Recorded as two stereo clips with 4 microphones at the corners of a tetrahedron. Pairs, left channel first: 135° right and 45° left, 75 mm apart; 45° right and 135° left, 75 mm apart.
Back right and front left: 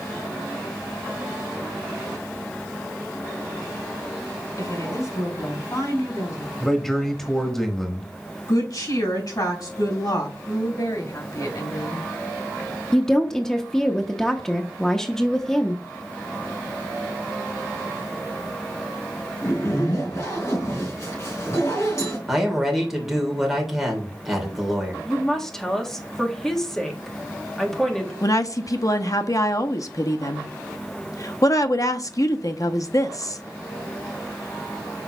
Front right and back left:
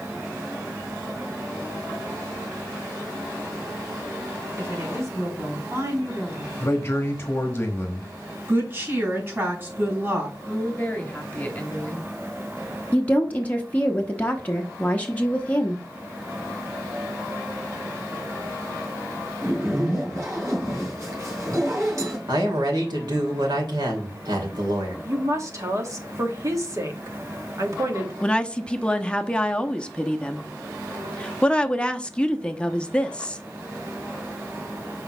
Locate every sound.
4.6 s a woman speaking: 175° right, 5 m
6.6 s a man speaking: 50° right, 1.2 m
8.5 s a woman speaking: 165° right, 4 m
10.5 s a woman speaking: 105° right, 1.5 m
12.9 s a woman speaking: 65° right, 0.8 m
19.4 s a zipper: 175° right, 3.5 m
22.3 s a man speaking: 135° left, 2.5 m
25.1 s a woman speaking: 145° left, 1.4 m
28.2 s a woman speaking: 115° right, 0.7 m